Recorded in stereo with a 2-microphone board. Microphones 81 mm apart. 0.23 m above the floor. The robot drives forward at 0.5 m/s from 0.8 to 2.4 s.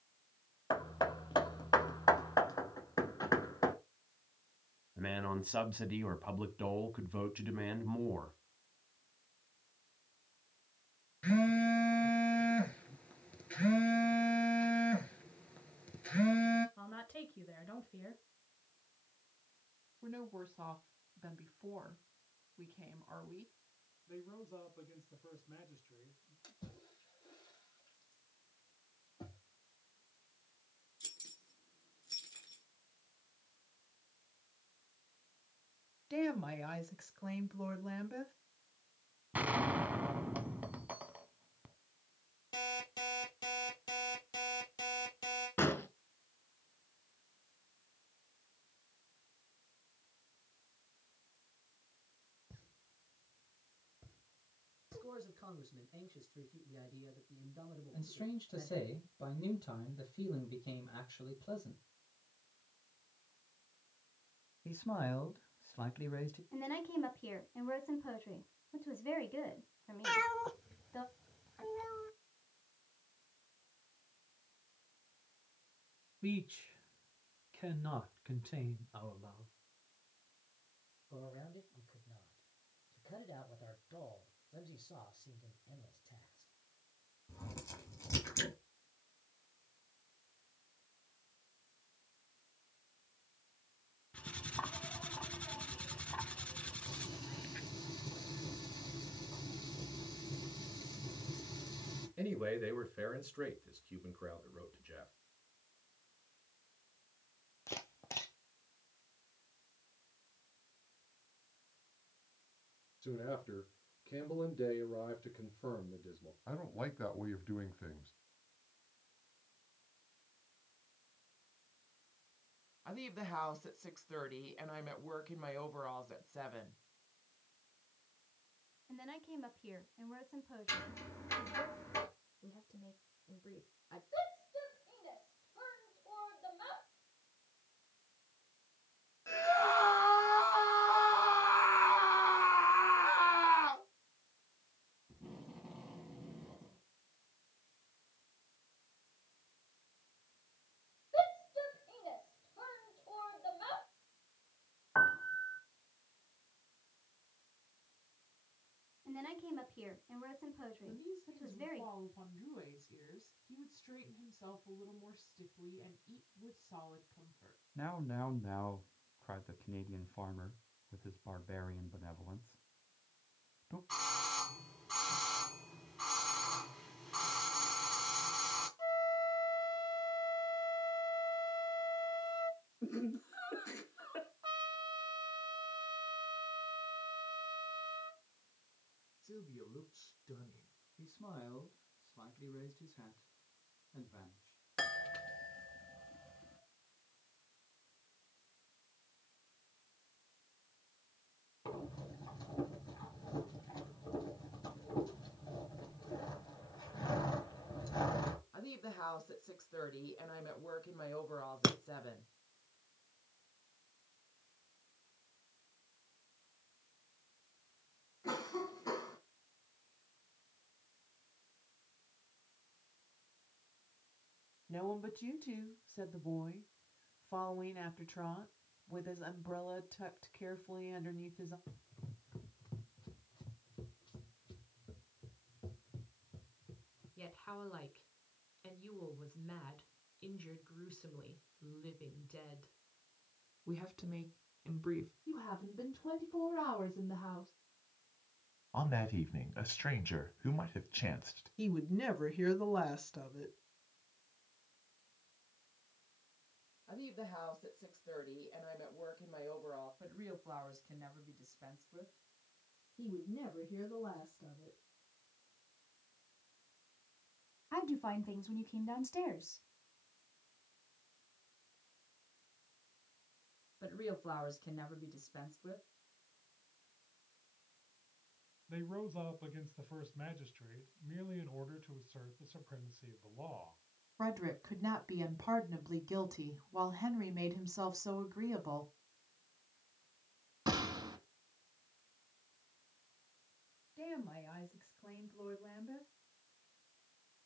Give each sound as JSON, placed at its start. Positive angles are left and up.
{"t": 0.7, "sound": "hammering", "side_deg": 65, "distance_m": 1.0}
{"t": 5.0, "sound": "a man speaking", "side_deg": -20, "distance_m": 1.2}
{"t": 11.2, "sound": "a phone buzzing", "side_deg": 15, "distance_m": 1.3}
{"t": 16.8, "sound": "a woman speaking", "side_deg": 20, "distance_m": 2.5}
{"t": 20.0, "sound": "a woman speaking", "side_deg": -25, "distance_m": 1.2}
{"t": 24.1, "sound": "a man speaking", "side_deg": 40, "distance_m": 3.0}
{"t": 26.4, "sound": "a splash", "side_deg": 65, "distance_m": 3.5}
{"t": 31.0, "sound": "keys jangling", "side_deg": 60, "distance_m": 2.0}
{"t": 36.1, "sound": "a woman speaking", "side_deg": 0, "distance_m": 1.4}
{"t": 39.3, "sound": "a gunshot", "side_deg": -20, "distance_m": 0.7}
{"t": 42.5, "sound": "an alarm clock", "side_deg": 60, "distance_m": 3.5}
{"t": 45.6, "sound": "an explosion", "side_deg": 30, "distance_m": 0.6}
{"t": 52.5, "sound": "a pop", "side_deg": -25, "distance_m": 1.7}
{"t": 54.9, "sound": "a man speaking", "side_deg": -45, "distance_m": 1.8}
{"t": 57.9, "sound": "a man speaking", "side_deg": 60, "distance_m": 4.0}
{"t": 64.7, "sound": "a man speaking", "side_deg": 30, "distance_m": 1.1}
{"t": 66.5, "sound": "a woman speaking", "side_deg": 30, "distance_m": 1.8}
{"t": 70.0, "sound": "a cat meowing", "side_deg": 0, "distance_m": 0.6}
{"t": 76.2, "sound": "a man speaking", "side_deg": -20, "distance_m": 1.1}
{"t": 81.1, "sound": "a man speaking", "side_deg": 70, "distance_m": 3.5}
{"t": 87.3, "sound": "a crack", "side_deg": 40, "distance_m": 2.5}
{"t": 94.1, "sound": "cutlery clinking", "side_deg": 15, "distance_m": 0.6}
{"t": 96.8, "sound": "frying", "side_deg": 55, "distance_m": 4.0}
{"t": 102.2, "sound": "a man speaking", "side_deg": -10, "distance_m": 2.5}
{"t": 107.7, "sound": "a camera shutter", "side_deg": 40, "distance_m": 1.0}
{"t": 113.0, "sound": "a man speaking", "side_deg": 55, "distance_m": 3.5}
{"t": 116.5, "sound": "a man speaking", "side_deg": 20, "distance_m": 0.9}
{"t": 122.8, "sound": "a woman speaking", "side_deg": 0, "distance_m": 1.4}
{"t": 128.9, "sound": "a woman speaking", "side_deg": -5, "distance_m": 1.3}
{"t": 130.7, "sound": "scissors", "side_deg": 40, "distance_m": 2.0}
{"t": 132.4, "sound": "a woman speaking", "side_deg": 65, "distance_m": 3.5}
{"t": 134.1, "sound": "a shout", "side_deg": 65, "distance_m": 4.0}
{"t": 139.3, "sound": "a scream", "side_deg": 40, "distance_m": 2.5}
{"t": 145.1, "sound": "tape being pulled", "side_deg": -5, "distance_m": 2.5}
{"t": 151.1, "sound": "a shout", "side_deg": 70, "distance_m": 3.0}
{"t": 154.9, "sound": "a piano", "side_deg": 15, "distance_m": 0.8}
{"t": 159.1, "sound": "a woman speaking", "side_deg": -20, "distance_m": 1.9}
{"t": 160.8, "sound": "a woman speaking", "side_deg": 50, "distance_m": 4.5}
{"t": 167.8, "sound": "a man speaking", "side_deg": 25, "distance_m": 1.0}
{"t": 173.9, "sound": "a doorbell", "side_deg": 5, "distance_m": 2.0}
{"t": 178.8, "sound": "a flute", "side_deg": 55, "distance_m": 0.7}
{"t": 182.8, "sound": "laughter", "side_deg": 40, "distance_m": 2.5}
{"t": 184.4, "sound": "a trumpet", "side_deg": -75, "distance_m": 0.6}
{"t": 189.2, "sound": "a man speaking", "side_deg": 50, "distance_m": 2.5}
{"t": 191.0, "sound": "a man speaking", "side_deg": 35, "distance_m": 2.5}
{"t": 194.8, "sound": "a chime", "side_deg": 5, "distance_m": 2.5}
{"t": 201.7, "sound": "breathing", "side_deg": 60, "distance_m": 4.0}
{"t": 208.5, "sound": "a woman speaking", "side_deg": 60, "distance_m": 2.0}
{"t": 211.6, "sound": "breaking glass", "side_deg": -50, "distance_m": 0.9}
{"t": 218.2, "sound": "a cough", "side_deg": 50, "distance_m": 2.0}
{"t": 224.7, "sound": "a woman speaking", "side_deg": 20, "distance_m": 1.3}
{"t": 231.7, "sound": "running footsteps", "side_deg": 20, "distance_m": 1.0}
{"t": 237.2, "sound": "a woman speaking", "side_deg": 15, "distance_m": 2.0}
{"t": 243.7, "sound": "a woman speaking", "side_deg": 0, "distance_m": 1.8}
{"t": 245.3, "sound": "a woman speaking", "side_deg": 55, "distance_m": 2.0}
{"t": 248.7, "sound": "a man speaking", "side_deg": 30, "distance_m": 1.2}
{"t": 251.6, "sound": "a woman speaking", "side_deg": 5, "distance_m": 1.2}
{"t": 256.9, "sound": "a woman speaking", "side_deg": 65, "distance_m": 3.5}
{"t": 260.0, "sound": "a woman speaking", "side_deg": -45, "distance_m": 2.0}
{"t": 263.0, "sound": "a woman speaking", "side_deg": 55, "distance_m": 1.7}
{"t": 267.7, "sound": "a woman speaking", "side_deg": 35, "distance_m": 1.4}
{"t": 273.8, "sound": "a woman speaking", "side_deg": 55, "distance_m": 2.5}
{"t": 278.7, "sound": "a man speaking", "side_deg": -15, "distance_m": 1.4}
{"t": 284.2, "sound": "a woman speaking", "side_deg": -45, "distance_m": 1.4}
{"t": 290.7, "sound": "a gunshot", "side_deg": -60, "distance_m": 1.0}
{"t": 294.0, "sound": "a woman speaking", "side_deg": 30, "distance_m": 1.7}